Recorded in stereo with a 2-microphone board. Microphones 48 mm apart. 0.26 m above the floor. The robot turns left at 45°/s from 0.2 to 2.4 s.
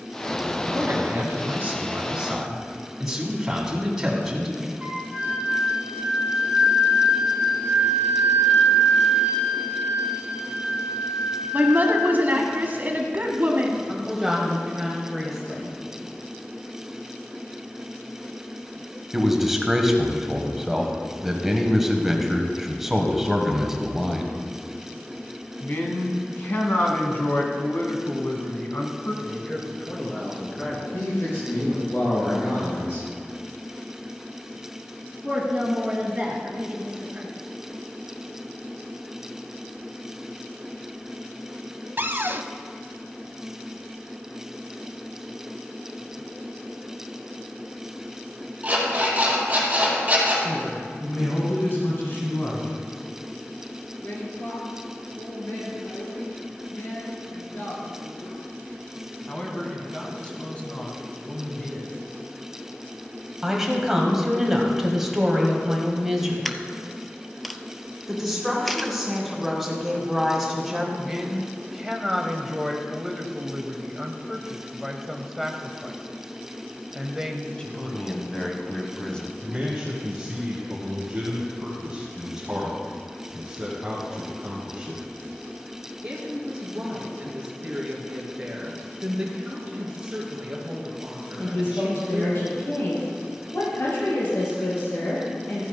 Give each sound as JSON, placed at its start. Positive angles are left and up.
{"t": 0.6, "sound": "a man speaking", "azimuth_deg": -90, "distance_m": 2.0}
{"t": 4.8, "sound": "a flute", "side_deg": -25, "distance_m": 3.0}
{"t": 11.5, "sound": "a woman speaking", "side_deg": -35, "distance_m": 1.5}
{"t": 13.9, "sound": "a woman speaking", "side_deg": -5, "distance_m": 1.5}
{"t": 19.1, "sound": "a man speaking", "side_deg": -5, "distance_m": 1.2}
{"t": 25.6, "sound": "a man speaking", "side_deg": 45, "distance_m": 1.9}
{"t": 29.2, "sound": "a man speaking", "side_deg": 25, "distance_m": 3.0}
{"t": 30.9, "sound": "a man speaking", "side_deg": 60, "distance_m": 4.5}
{"t": 35.2, "sound": "a woman speaking", "side_deg": -10, "distance_m": 1.7}
{"t": 42.0, "sound": "a cupboard door", "side_deg": -50, "distance_m": 0.5}
{"t": 48.6, "sound": "an alarm clock", "side_deg": -30, "distance_m": 4.0}
{"t": 50.5, "sound": "a man speaking", "side_deg": 50, "distance_m": 3.5}
{"t": 54.0, "sound": "a woman speaking", "side_deg": 50, "distance_m": 4.5}
{"t": 59.3, "sound": "a man speaking", "side_deg": 25, "distance_m": 2.0}
{"t": 63.4, "sound": "a woman speaking", "side_deg": -10, "distance_m": 1.8}
{"t": 66.5, "sound": "a dropped coin", "side_deg": 5, "distance_m": 0.6}
{"t": 68.1, "sound": "a woman speaking", "side_deg": 5, "distance_m": 3.5}
{"t": 71.0, "sound": "a man speaking", "side_deg": -10, "distance_m": 1.0}
{"t": 77.6, "sound": "a man speaking", "side_deg": 20, "distance_m": 1.5}
{"t": 79.4, "sound": "a man speaking", "side_deg": -15, "distance_m": 2.0}
{"t": 86.0, "sound": "a woman speaking", "side_deg": -20, "distance_m": 3.5}
{"t": 91.4, "sound": "a woman speaking", "side_deg": 60, "distance_m": 4.5}